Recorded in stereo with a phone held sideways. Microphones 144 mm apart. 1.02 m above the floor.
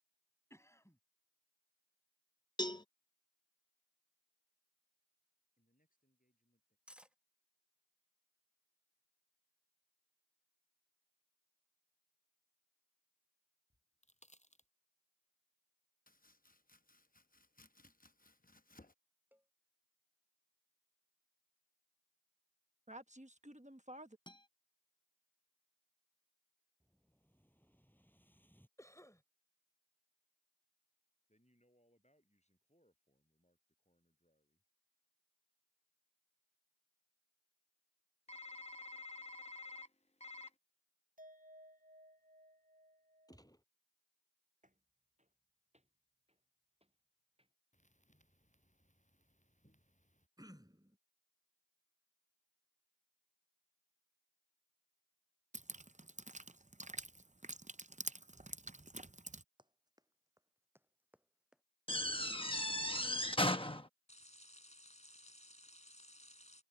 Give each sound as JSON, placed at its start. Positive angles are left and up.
{"t": 0.5, "sound": "a cough", "side_deg": 20}
{"t": 2.6, "sound": "a cowbell", "side_deg": 30}
{"t": 5.6, "sound": "a man speaking", "side_deg": 70}
{"t": 6.9, "sound": "cutlery clinking", "side_deg": -5}
{"t": 13.7, "sound": "a crack", "side_deg": 50}
{"t": 16.1, "sound": "chopping", "side_deg": 75}
{"t": 19.3, "sound": "a cowbell", "side_deg": -15}
{"t": 22.9, "sound": "a woman speaking", "side_deg": -55}
{"t": 24.3, "sound": "a guitar", "side_deg": 30}
{"t": 26.8, "sound": "an explosion", "side_deg": 10}
{"t": 28.8, "sound": "a cough", "side_deg": 20}
{"t": 31.3, "sound": "a man speaking", "side_deg": 50}
{"t": 38.3, "sound": "typing on a keyboard", "side_deg": 45}
{"t": 41.2, "sound": "a bell", "side_deg": -70}
{"t": 43.3, "sound": "a gunshot", "side_deg": 25}
{"t": 44.6, "sound": "footsteps", "side_deg": -60}
{"t": 47.7, "sound": "a thud", "side_deg": 55}
{"t": 50.4, "sound": "throat clearing", "side_deg": -25}
{"t": 55.5, "sound": "dripping", "side_deg": -55}
{"t": 59.6, "sound": "running footsteps", "side_deg": -30}
{"t": 61.9, "sound": "a door slam", "side_deg": 40}
{"t": 64.1, "sound": "frying", "side_deg": 55}